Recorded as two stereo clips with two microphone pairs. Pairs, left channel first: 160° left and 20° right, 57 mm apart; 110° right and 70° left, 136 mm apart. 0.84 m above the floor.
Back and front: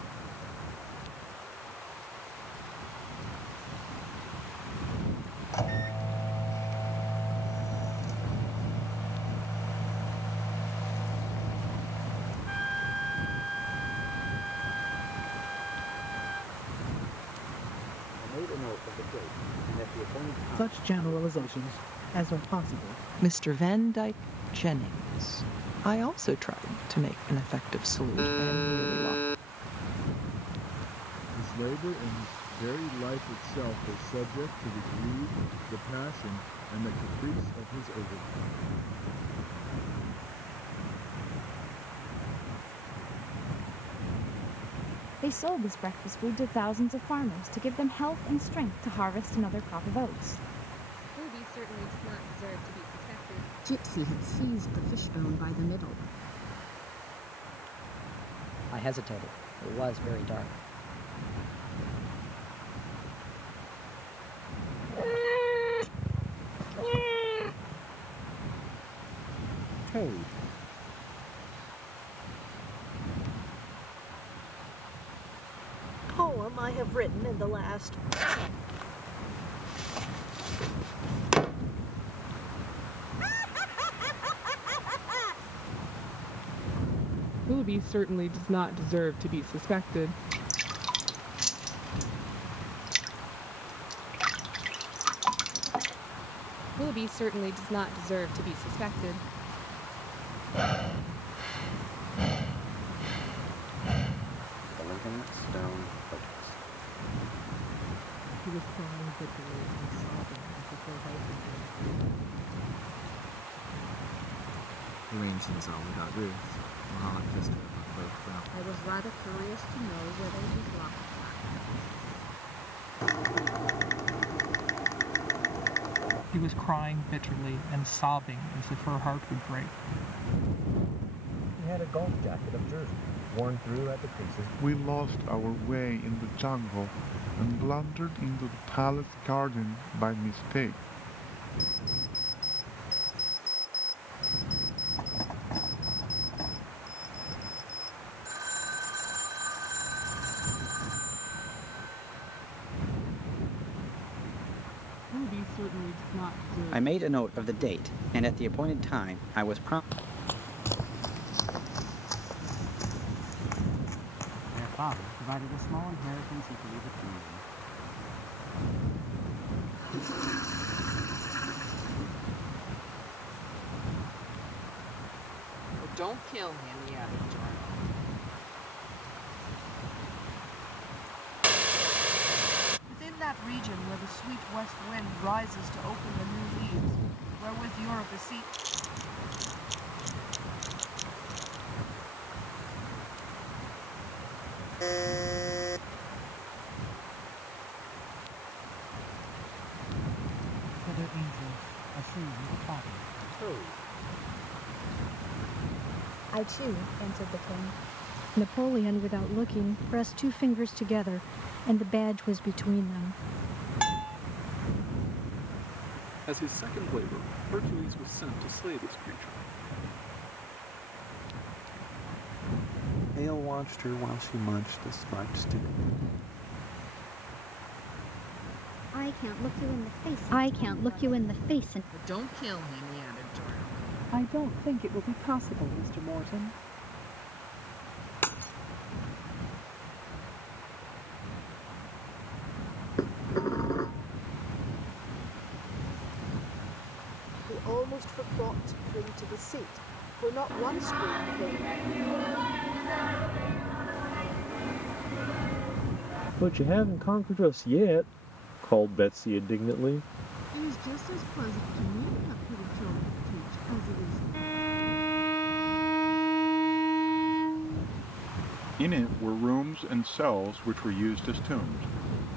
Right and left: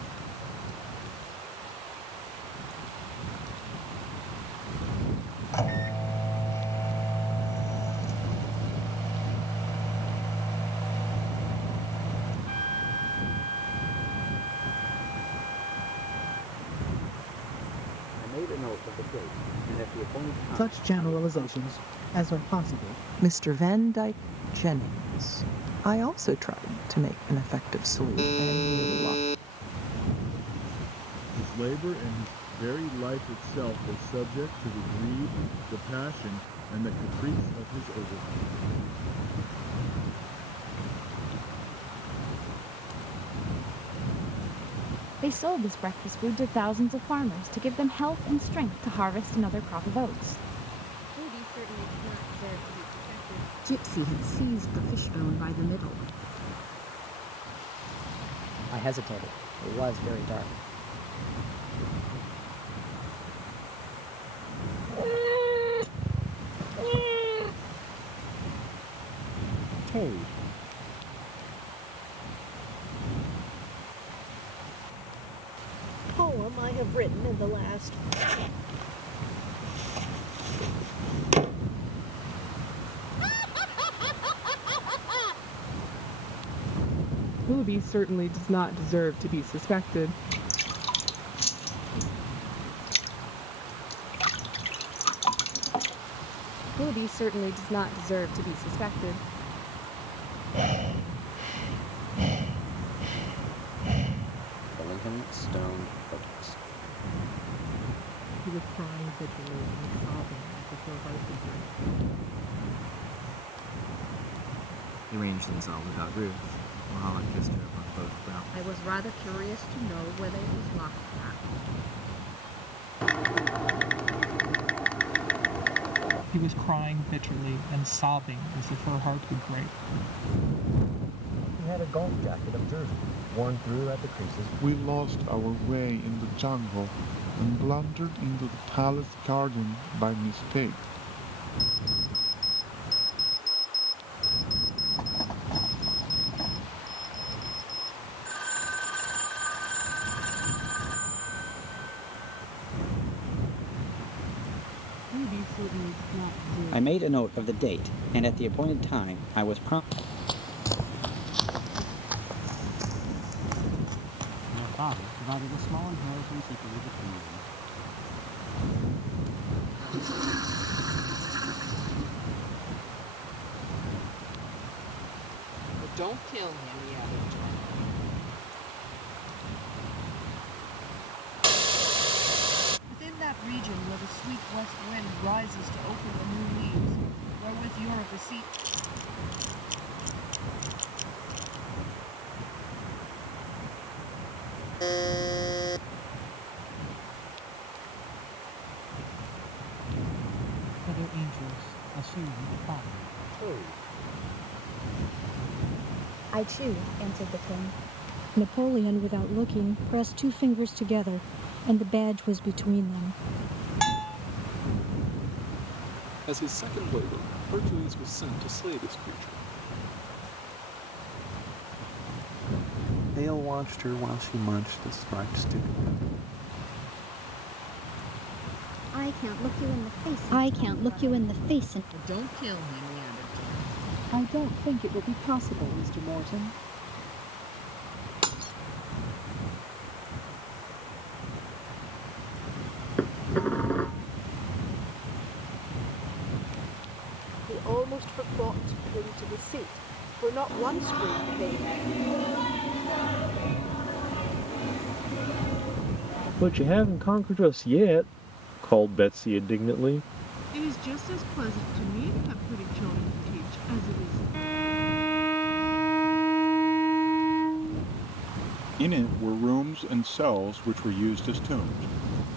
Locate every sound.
5.5 s a microwave: 175° right
12.5 s a flute: 75° left
18.2 s a man speaking: 175° right
20.6 s a man speaking: 160° right
23.2 s a woman speaking: 90° left
28.2 s a buzzer: 140° right
31.4 s a man speaking: 145° left
45.2 s a woman speaking: 145° left
51.2 s a woman speaking: 80° left
53.6 s a woman speaking: 175° right
58.7 s a man speaking: 115° left
64.8 s a cat meowing: 90° left
69.9 s a man speaking: 110° left
76.1 s a woman speaking: 65° left
78.1 s a zipper: 60° left
83.2 s laughter: 155° right
87.5 s a woman speaking: 60° right
90.3 s dripping: 90° right
96.8 s a woman speaking: 90° right
100.5 s breathing: 85° left
104.8 s a man speaking: 145° right
108.5 s a woman speaking: 175° left
115.1 s a man speaking: 145° left
118.5 s a woman speaking: 165° left
123.0 s typing on a keyboard: 175° left
126.3 s a woman speaking: 95° left
131.6 s a man speaking: 10° left
134.6 s a man speaking: 105° left
141.6 s an alarm clock: 165° right
148.2 s a phone ringing: 25° right
155.1 s a woman speaking: 85° left
156.7 s a man speaking: 95° right
159.9 s running footsteps: 140° right; by 165.4 s 125° left
164.5 s a man speaking: 25° left
169.8 s a toilet flushing: 135° left
175.8 s a woman speaking: 55° left
181.4 s a hiss: 35° left
182.9 s a woman speaking: 85° left
188.5 s chewing: 70° left
194.8 s a buzzer: 165° right
200.9 s a man speaking: 25° left
203.3 s a man speaking: 85° left
206.3 s a woman speaking: 140° left
208.4 s a woman speaking: 100° left
213.8 s a bell: 40° right
216.3 s a man speaking: 35° left
223.2 s a man speaking: 140° left
228.9 s a woman speaking: 140° left
230.3 s a woman speaking: 105° left
231.9 s a woman speaking: 70° left
234.1 s a woman speaking: 30° left
238.2 s breaking glass: 115° left
243.0 s dishes clattering: 175° left
247.5 s a woman speaking: 150° left
250.5 s singing: 75° right
256.4 s a man speaking: 175° left
260.5 s a woman speaking: 165° left
264.3 s a violin: straight behind
268.8 s a man speaking: 45° left